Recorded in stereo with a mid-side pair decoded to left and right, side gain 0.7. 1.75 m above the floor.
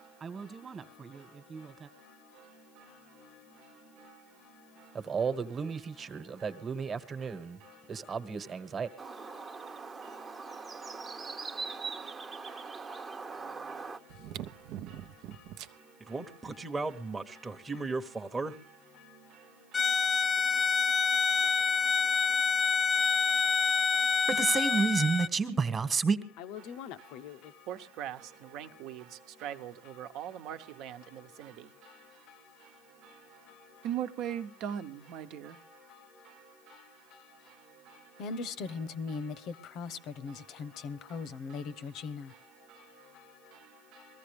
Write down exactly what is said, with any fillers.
I will do one up for you if you will tell. Of all the gloomy features of that gloomy afternoon, this obvious anxiety. It won't put you out much to humor your father. For the same reason that you bite off sweet. I will do one up for you if coarse grass and rank weeds straggled over all the marshy land in the vicinity. In what way done, my dear? I understood him to mean that he had prospered in his attempt to impose on Lady Georgina.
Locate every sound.
0.2 s a woman speaking: 25° right, 1.6 m
5.0 s a man speaking: 30° right, 1.3 m
9.0 s a bird: 25° right, 1.0 m
14.1 s chewing: 60° right, 0.7 m
16.0 s a man speaking: 15° right, 1.0 m
19.7 s a violin: 20° left, 0.5 m
24.3 s a man speaking: 25° right, 1.5 m
26.4 s a woman speaking: 65° left, 0.8 m
27.7 s a man speaking: 60° right, 1.1 m
33.8 s a woman speaking: 60° right, 1.0 m
38.2 s a woman speaking: 55° left, 1.0 m